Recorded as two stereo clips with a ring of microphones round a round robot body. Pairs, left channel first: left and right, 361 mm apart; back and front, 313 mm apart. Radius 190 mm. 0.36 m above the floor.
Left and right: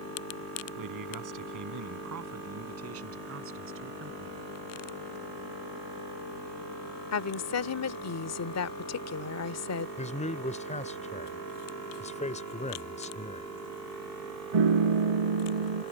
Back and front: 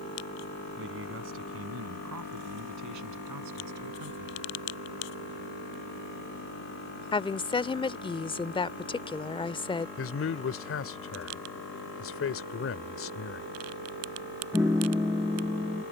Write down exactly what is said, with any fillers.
Lady Augusta came in and proffered an invitation to Constance to accompany. Having set him at ease in that particular, I said, His mood was taciturn, his face grim and sneering.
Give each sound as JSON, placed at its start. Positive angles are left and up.
{"t": 0.8, "sound": "a man speaking", "azimuth_deg": -60}
{"t": 7.1, "sound": "a woman speaking", "azimuth_deg": 110}
{"t": 10.0, "sound": "a man speaking", "azimuth_deg": 155}
{"t": 14.5, "sound": "a piano", "azimuth_deg": -85}